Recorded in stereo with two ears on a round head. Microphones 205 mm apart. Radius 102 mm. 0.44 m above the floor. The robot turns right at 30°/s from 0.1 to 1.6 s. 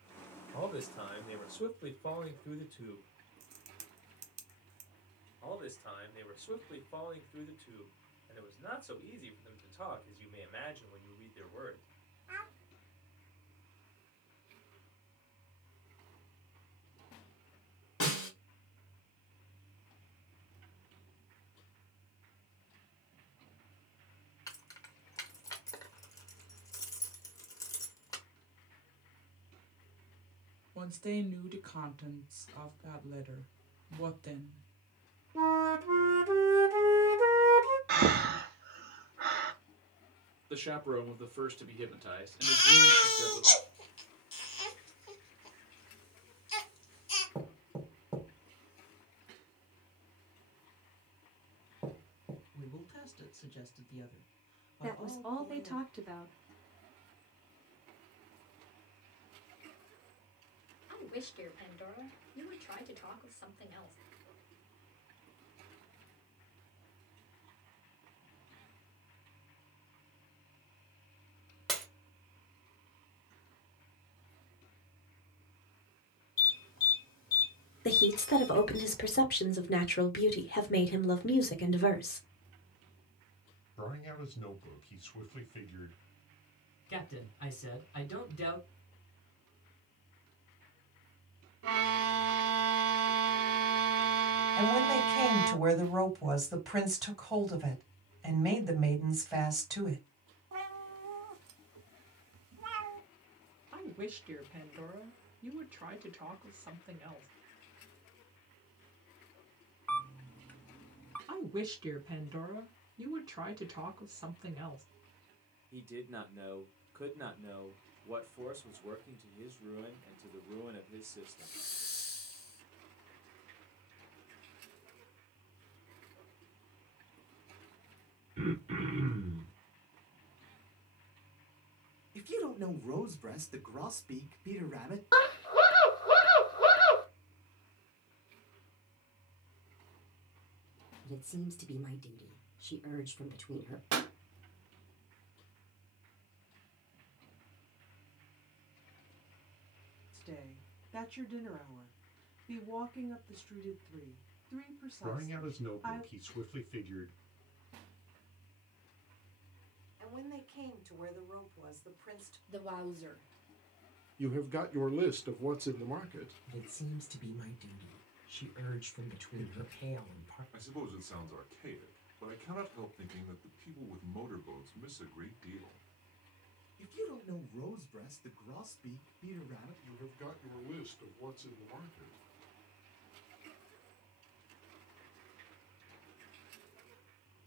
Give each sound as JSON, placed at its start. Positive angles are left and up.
{"t": 0.5, "sound": "a man speaking", "azimuth_deg": 20, "distance_m": 1.5}
{"t": 3.4, "sound": "a crack", "side_deg": -80, "distance_m": 1.0}
{"t": 5.4, "sound": "a man speaking", "side_deg": 10, "distance_m": 1.6}
{"t": 12.3, "sound": "a child speaking", "side_deg": -10, "distance_m": 0.5}
{"t": 18.0, "sound": "a snare drum", "side_deg": 60, "distance_m": 1.6}
{"t": 24.5, "sound": "keys jangling", "side_deg": 15, "distance_m": 0.7}
{"t": 30.8, "sound": "a woman speaking", "side_deg": -40, "distance_m": 1.3}
{"t": 35.4, "sound": "a flute", "side_deg": -15, "distance_m": 0.6}
{"t": 37.9, "sound": "breathing", "side_deg": -45, "distance_m": 0.6}
{"t": 40.5, "sound": "a man speaking", "side_deg": -25, "distance_m": 1.0}
{"t": 42.4, "sound": "a baby crying", "side_deg": 25, "distance_m": 0.9}
{"t": 47.4, "sound": "knocking", "side_deg": -5, "distance_m": 1.0}
{"t": 52.5, "sound": "a woman speaking", "side_deg": 30, "distance_m": 1.5}
{"t": 54.8, "sound": "a woman speaking", "side_deg": -5, "distance_m": 1.2}
{"t": 60.9, "sound": "a woman speaking", "side_deg": 45, "distance_m": 1.7}
{"t": 71.7, "sound": "breaking glass", "side_deg": 0, "distance_m": 0.8}
{"t": 76.4, "sound": "an alarm", "side_deg": 40, "distance_m": 1.3}
{"t": 77.8, "sound": "a woman speaking", "side_deg": 45, "distance_m": 1.1}
{"t": 83.8, "sound": "a man speaking", "side_deg": 25, "distance_m": 1.4}
{"t": 86.9, "sound": "a man speaking", "side_deg": 45, "distance_m": 2.0}
{"t": 91.6, "sound": "a violin", "side_deg": -70, "distance_m": 0.8}
{"t": 94.6, "sound": "a woman speaking", "side_deg": 0, "distance_m": 1.7}
{"t": 100.5, "sound": "a cat meowing", "side_deg": -65, "distance_m": 0.8}
{"t": 103.7, "sound": "a woman speaking", "side_deg": -5, "distance_m": 1.0}
{"t": 109.9, "sound": "a camera shutter", "side_deg": 10, "distance_m": 0.8}
{"t": 111.3, "sound": "a woman speaking", "side_deg": -20, "distance_m": 1.3}
{"t": 115.7, "sound": "a man speaking", "side_deg": -10, "distance_m": 0.8}
{"t": 121.4, "sound": "a hiss", "side_deg": 40, "distance_m": 1.2}
{"t": 128.4, "sound": "throat clearing", "side_deg": -30, "distance_m": 1.0}
{"t": 132.2, "sound": "a man speaking", "side_deg": -10, "distance_m": 1.1}
{"t": 135.1, "sound": "a scream", "side_deg": 20, "distance_m": 0.8}
{"t": 141.0, "sound": "a woman speaking", "side_deg": 15, "distance_m": 0.9}
{"t": 143.9, "sound": "a pop", "side_deg": -75, "distance_m": 0.8}
{"t": 150.1, "sound": "a woman speaking", "side_deg": -5, "distance_m": 1.1}
{"t": 155.0, "sound": "a man speaking", "side_deg": 25, "distance_m": 1.7}
{"t": 160.0, "sound": "a woman speaking", "side_deg": -40, "distance_m": 1.3}
{"t": 162.5, "sound": "a woman speaking", "side_deg": -5, "distance_m": 1.3}
{"t": 164.2, "sound": "a man speaking", "side_deg": -10, "distance_m": 0.7}
{"t": 166.5, "sound": "a woman speaking", "side_deg": 40, "distance_m": 1.5}
{"t": 170.5, "sound": "a man speaking", "side_deg": -10, "distance_m": 1.2}
{"t": 176.8, "sound": "a man speaking", "side_deg": 30, "distance_m": 1.0}
{"t": 179.8, "sound": "a man speaking", "side_deg": 5, "distance_m": 1.7}